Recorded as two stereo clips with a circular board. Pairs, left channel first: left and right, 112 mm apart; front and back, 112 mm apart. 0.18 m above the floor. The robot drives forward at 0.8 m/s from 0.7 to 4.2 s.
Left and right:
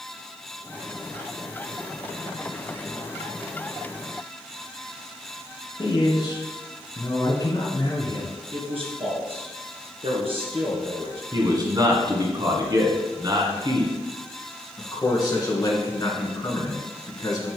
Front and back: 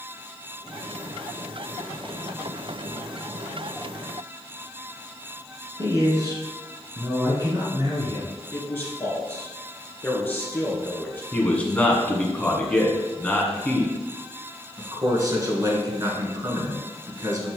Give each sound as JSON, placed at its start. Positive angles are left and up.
{"t": 5.8, "sound": "a man speaking", "azimuth_deg": 135, "distance_m": 1.7}
{"t": 8.5, "sound": "a man speaking", "azimuth_deg": -70, "distance_m": 2.0}
{"t": 11.3, "sound": "a man speaking", "azimuth_deg": -70, "distance_m": 1.6}
{"t": 14.8, "sound": "a man speaking", "azimuth_deg": 135, "distance_m": 2.0}